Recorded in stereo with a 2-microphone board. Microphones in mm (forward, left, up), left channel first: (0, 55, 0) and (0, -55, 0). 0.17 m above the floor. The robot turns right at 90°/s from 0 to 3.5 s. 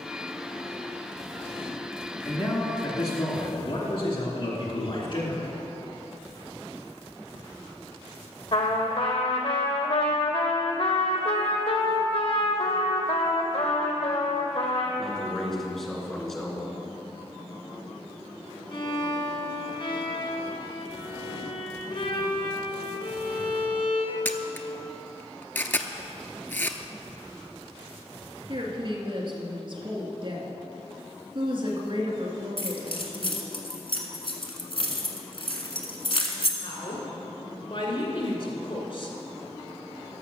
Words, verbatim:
And now, at this moment, what was his outlook in life generally? Lincoln raised himself on his elbow. Here he lives with his whole dad, who is a greater poet than he. How? By the Indians, of course.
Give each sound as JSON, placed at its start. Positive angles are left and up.
{"t": 2.2, "sound": "a man speaking", "azimuth_deg": -25, "distance_m": 2.5}
{"t": 8.5, "sound": "a trumpet", "side_deg": 60, "distance_m": 1.5}
{"t": 15.0, "sound": "a man speaking", "side_deg": 5, "distance_m": 2.5}
{"t": 18.7, "sound": "a violin", "side_deg": 50, "distance_m": 1.7}
{"t": 24.2, "sound": "a camera shutter", "side_deg": 20, "distance_m": 0.6}
{"t": 28.5, "sound": "a woman speaking", "side_deg": -50, "distance_m": 2.0}
{"t": 32.6, "sound": "keys jangling", "side_deg": 55, "distance_m": 1.3}
{"t": 36.6, "sound": "a woman speaking", "side_deg": 55, "distance_m": 2.0}